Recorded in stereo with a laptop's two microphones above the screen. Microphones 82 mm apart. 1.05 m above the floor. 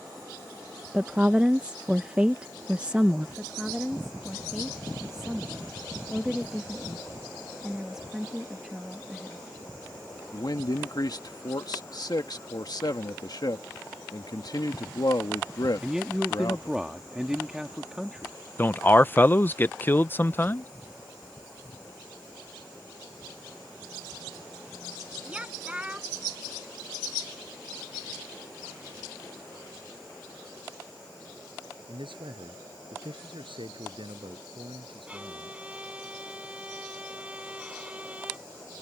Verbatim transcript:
But Providence or fate or someone, but Providence or fate or someone ordered it differently, and there was plenty of trouble ahead. The wind increased to force six or seven at the ship and continued to blow with drift. And yet you have been abroad and in Catholic country. Don't our fellows get killed sometimes? In this record, the fishes are said to have been about four inches long.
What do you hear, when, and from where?
0.9 s a woman speaking: 15° right (ahead or behind)
3.4 s a woman speaking: 5° right (ahead or behind)
10.3 s a man speaking: 55° left (ahead or behind)
15.8 s a man speaking: 10° right (ahead or behind)
18.6 s a man speaking: 25° left (ahead or behind)
25.2 s a woman speaking: 15° right (ahead or behind)
31.9 s a man speaking: 85° right
35.1 s a violin: 15° right (ahead or behind)